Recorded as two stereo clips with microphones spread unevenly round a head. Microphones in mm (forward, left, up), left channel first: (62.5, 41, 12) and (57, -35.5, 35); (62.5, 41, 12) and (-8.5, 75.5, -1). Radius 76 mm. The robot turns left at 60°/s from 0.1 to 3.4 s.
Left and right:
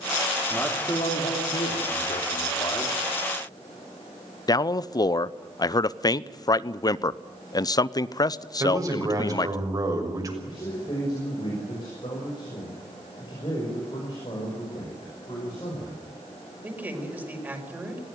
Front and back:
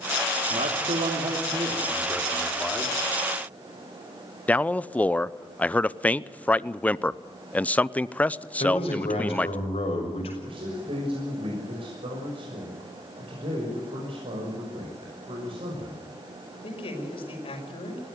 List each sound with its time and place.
0.5 s a man speaking: 175° left, 3 m; by 2.9 s 25° left, 3 m
4.5 s a man speaking: 50° left, 0.7 m
8.6 s a man speaking: 50° right, 6.5 m
10.4 s a man speaking: 145° left, 6 m
16.6 s a man speaking: 25° right, 5.5 m